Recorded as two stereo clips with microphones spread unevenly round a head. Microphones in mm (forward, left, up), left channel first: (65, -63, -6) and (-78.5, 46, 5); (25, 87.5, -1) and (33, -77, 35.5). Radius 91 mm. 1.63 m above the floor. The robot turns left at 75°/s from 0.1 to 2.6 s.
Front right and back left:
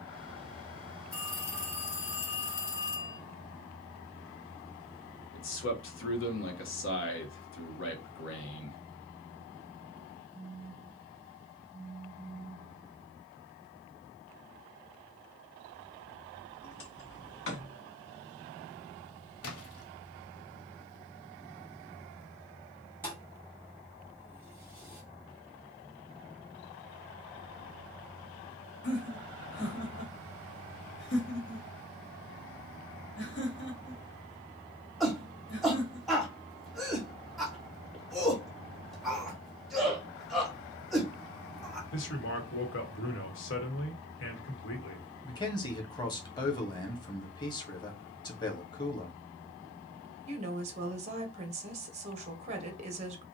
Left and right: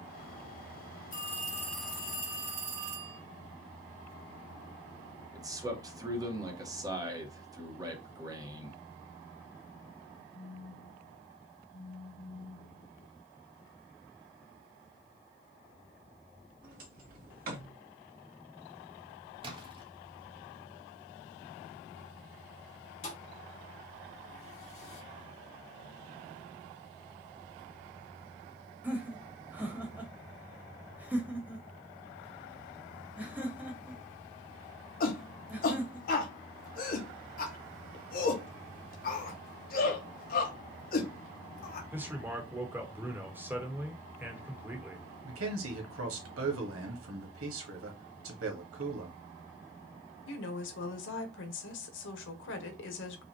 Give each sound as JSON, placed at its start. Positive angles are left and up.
{"t": 1.1, "sound": "a phone ringing", "azimuth_deg": 50, "distance_m": 1.9}
{"t": 5.3, "sound": "a man speaking", "azimuth_deg": -25, "distance_m": 1.2}
{"t": 10.3, "sound": "a phone buzzing", "azimuth_deg": 90, "distance_m": 1.0}
{"t": 16.6, "sound": "a sliding door", "azimuth_deg": -55, "distance_m": 1.5}
{"t": 19.4, "sound": "a splash", "azimuth_deg": -25, "distance_m": 1.2}
{"t": 23.0, "sound": "a thud", "azimuth_deg": 40, "distance_m": 1.8}
{"t": 28.8, "sound": "laughter", "azimuth_deg": -5, "distance_m": 1.4}
{"t": 35.0, "sound": "a shout", "azimuth_deg": 55, "distance_m": 0.9}
{"t": 41.9, "sound": "a man speaking", "azimuth_deg": -10, "distance_m": 1.3}
{"t": 45.2, "sound": "a man speaking", "azimuth_deg": -105, "distance_m": 1.4}
{"t": 50.3, "sound": "a woman speaking", "azimuth_deg": 85, "distance_m": 1.1}